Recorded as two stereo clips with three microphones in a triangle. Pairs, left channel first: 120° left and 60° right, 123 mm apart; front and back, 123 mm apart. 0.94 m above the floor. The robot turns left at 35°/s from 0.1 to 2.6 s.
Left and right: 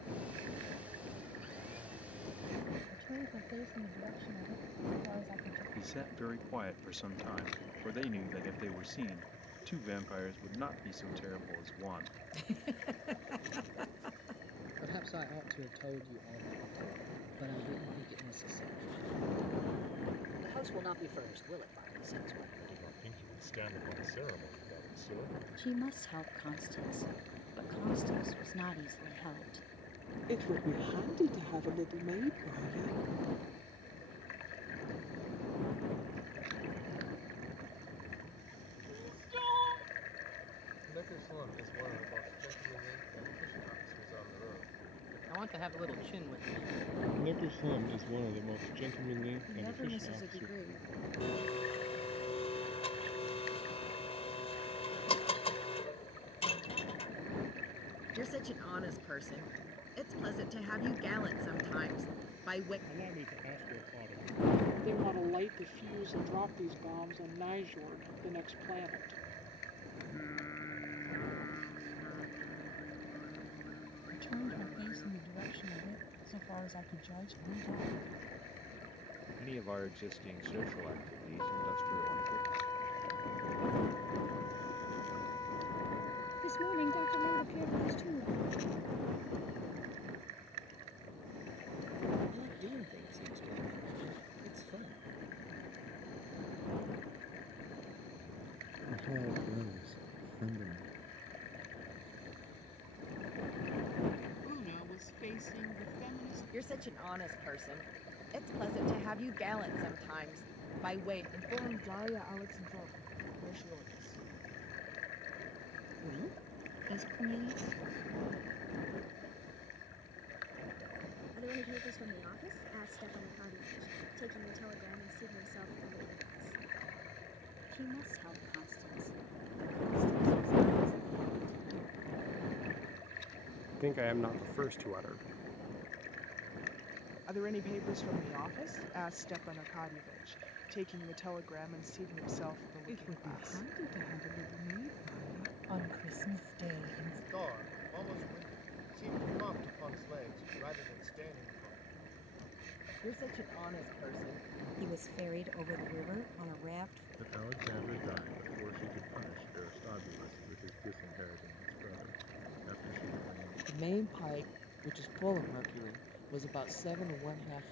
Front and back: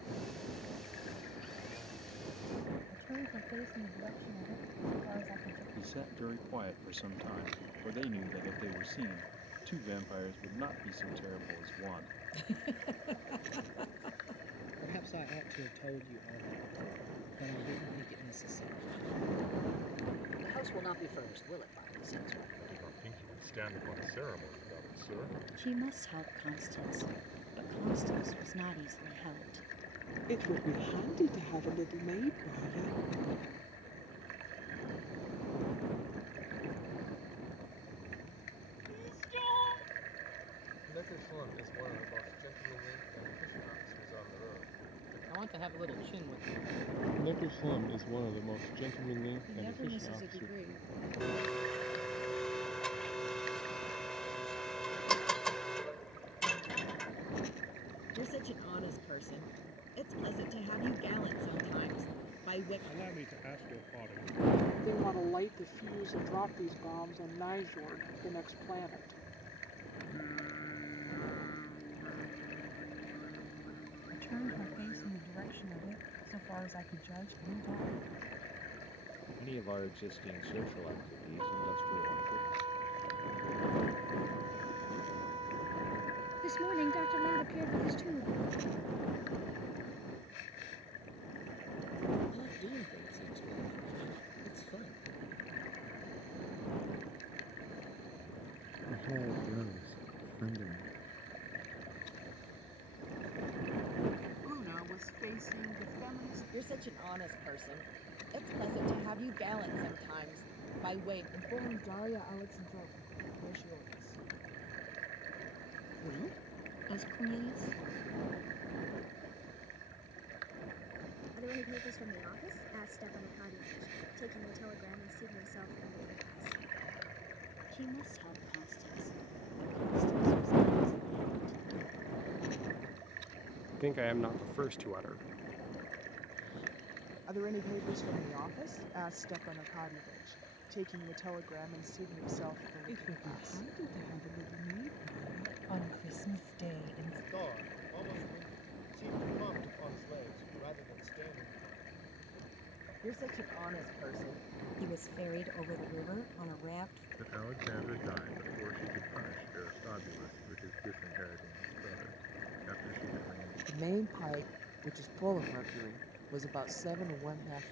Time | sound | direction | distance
2.9 | a woman speaking | 110° right | ?
5.8 | a man speaking | 145° right | ?
12.3 | a giggle | 30° left | ?
14.8 | a man speaking | 10° right | ?
20.4 | a man speaking | 30° right | ?
22.6 | a man speaking | 100° left | ?
25.6 | a woman speaking | 170° left | ?
30.3 | a woman speaking | 20° right | ?
38.9 | crying | 15° right | ?
40.9 | a man speaking | 60° left | ?
45.3 | a man speaking | 140° right | ?
47.2 | a man speaking | 55° right | ?
49.5 | a woman speaking | 175° right | ?
51.2 | a blender | 85° left | ?
58.2 | a woman speaking | 30° left | ?
62.9 | a man speaking | 80° right | ?
64.8 | a woman speaking | 60° right | ?
70.0 | singing | 55° left | ?
74.1 | a woman speaking | 70° left | ?
79.4 | a man speaking | 35° left | ?
81.4 | a trumpet | 165° left | ?
86.4 | a woman speaking | 90° left | ?
92.3 | a man speaking | 35° right | ?
98.9 | a man speaking | 105° right | ?
104.4 | a woman speaking | 110° left | ?
106.5 | a woman speaking | 140° right | ?
111.3 | a woman speaking | 25° left | ?
116.0 | a woman speaking | 45° right | ?
121.3 | a woman speaking | 120° right | ?
127.7 | a woman speaking | 10° left | ?
133.8 | a man speaking | 110° right | ?
137.3 | a woman speaking | 145° right | ?
142.9 | a woman speaking | 40° left | ?
145.7 | a woman speaking | 25° right | ?
147.3 | a man speaking | 25° left | ?
153.0 | a woman speaking | 125° left | ?
154.8 | a woman speaking | 35° right | ?
157.2 | a man speaking | 105° right | ?
163.7 | a woman speaking | 125° left | ?